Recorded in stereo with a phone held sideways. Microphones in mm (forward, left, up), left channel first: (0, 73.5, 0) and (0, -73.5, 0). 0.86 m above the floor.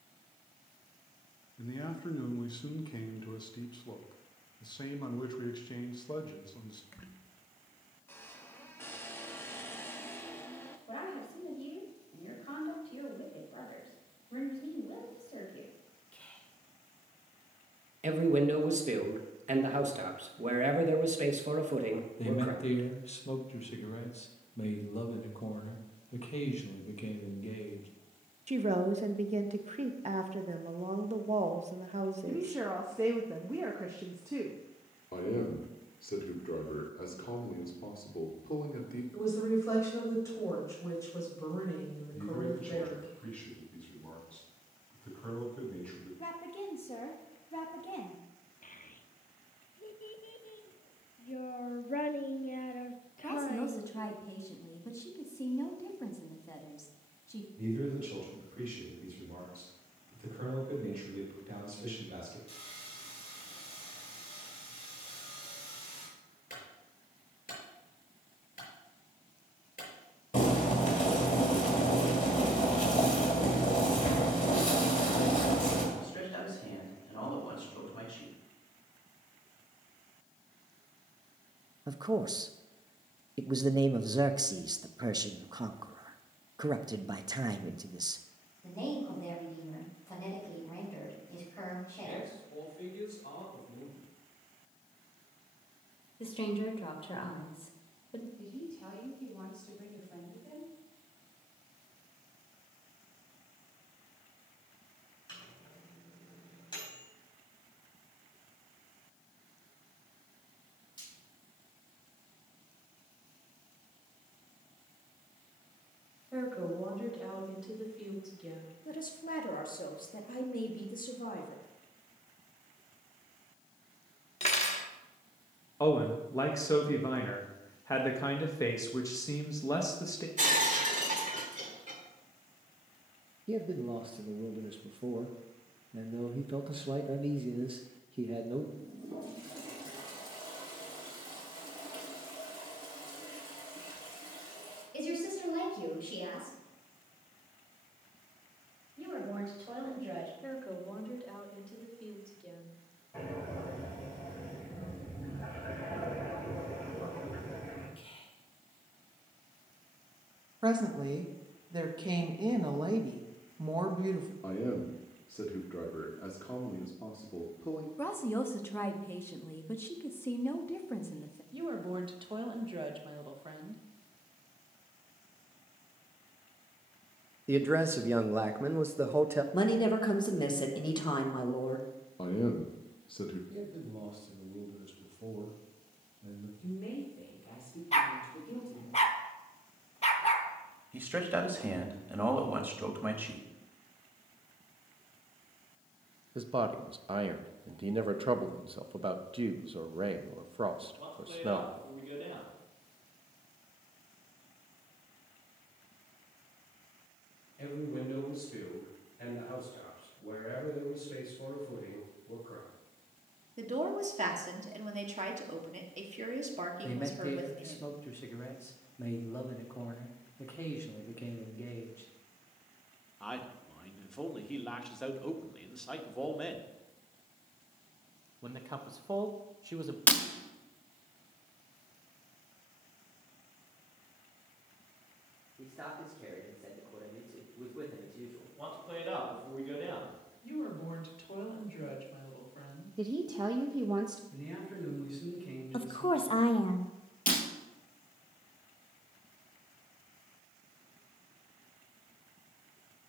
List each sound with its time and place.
1.6 s a man speaking: 30° left (ahead or behind), 0.8 m
6.9 s a squeak: 15° left (ahead or behind), 0.7 m
10.9 s a woman speaking: 45° left (ahead or behind), 3 m
16.1 s whispering: 10° left (ahead or behind), 0.9 m
18.0 s a man speaking: 50° right (ahead or behind), 1.1 m
22.2 s a man speaking: 45° left (ahead or behind), 1.2 m
28.5 s a woman speaking: 50° right (ahead or behind), 0.7 m
32.3 s a woman speaking: 20° right (ahead or behind), 0.7 m
35.1 s a man speaking: 75° left (ahead or behind), 1.8 m
39.1 s a woman speaking: 20° left (ahead or behind), 3 m
42.1 s a man speaking: 10° left (ahead or behind), 4.5 m
46.2 s a woman speaking: 40° left (ahead or behind), 1.0 m
48.6 s a child speaking: 60° left (ahead or behind), 0.7 m
53.2 s a woman speaking: 20° left (ahead or behind), 1.3 m
57.6 s a man speaking: 70° right (ahead or behind), 2.5 m
62.5 s sawing: 40° left (ahead or behind), 2 m
66.5 s a clunk: 65° left (ahead or behind), 5 m
70.3 s boiling: 55° left (ahead or behind), 2 m
76.0 s a man speaking: 35° left (ahead or behind), 5 m
81.9 s a man speaking: 25° right (ahead or behind), 0.6 m
88.6 s a woman speaking: 20° left (ahead or behind), 4.5 m
92.0 s a man speaking: 80° left, 4 m
96.2 s a woman speaking: 35° left (ahead or behind), 1.4 m
98.4 s a woman speaking: 5° left (ahead or behind), 4.5 m
105.3 s a microwave: 30° left (ahead or behind), 3.5 m
111.0 s frying: 30° left (ahead or behind), 5 m
116.3 s a woman speaking: 5° right (ahead or behind), 4 m
118.8 s a woman speaking: 65° left (ahead or behind), 1.3 m
124.4 s cutlery clinking: 50° left (ahead or behind), 0.9 m
125.8 s a man speaking: 20° left (ahead or behind), 0.9 m
130.4 s breaking glass: 55° right (ahead or behind), 1.4 m
133.5 s a man speaking: 35° right (ahead or behind), 0.7 m
138.8 s a toilet flushing: 30° right (ahead or behind), 5 m
144.9 s a woman speaking: 75° left (ahead or behind), 4.5 m
149.0 s a woman speaking: 25° right (ahead or behind), 3 m
150.4 s a woman speaking: 5° left (ahead or behind), 1.9 m
153.1 s breathing: 15° left (ahead or behind), 4.5 m
158.0 s whispering: 35° left (ahead or behind), 0.8 m
160.6 s a woman speaking: 30° right (ahead or behind), 1.0 m
164.4 s a man speaking: 20° left (ahead or behind), 1.1 m
168.0 s a woman speaking: 15° left (ahead or behind), 0.9 m
171.5 s a woman speaking: 35° right (ahead or behind), 1.0 m
177.5 s a man speaking: 15° right (ahead or behind), 0.6 m
179.5 s a woman speaking: 30° left (ahead or behind), 1.0 m
182.2 s a man speaking: 35° left (ahead or behind), 0.8 m
183.5 s a man speaking: 40° right (ahead or behind), 1.7 m
186.6 s a woman speaking: 65° left (ahead or behind), 2.5 m
187.9 s a dog barking: 45° left (ahead or behind), 0.8 m
190.9 s a man speaking: 15° right (ahead or behind), 1.2 m
196.3 s a man speaking: 35° right (ahead or behind), 0.6 m
201.0 s a man speaking: 60° right (ahead or behind), 2.5 m
207.6 s a man speaking: 80° left, 4 m
213.6 s a woman speaking: 50° right (ahead or behind), 1.3 m
216.8 s a man speaking: 15° left (ahead or behind), 1.4 m
223.2 s a man speaking: 5° left (ahead or behind), 0.9 m
228.4 s a man speaking: 25° right (ahead or behind), 0.8 m
230.1 s breaking glass: 10° left (ahead or behind), 0.8 m
235.6 s a man speaking: 10° right (ahead or behind), 1.7 m
238.6 s a man speaking: 5° right (ahead or behind), 4.5 m
240.4 s a woman speaking: 80° left, 2.5 m
243.0 s a woman speaking: 25° right (ahead or behind), 0.6 m
244.3 s a man speaking: centre (ahead or behind), 4 m
245.7 s a woman speaking: 35° left (ahead or behind), 0.6 m
247.3 s breaking glass: 65° left (ahead or behind), 2.5 m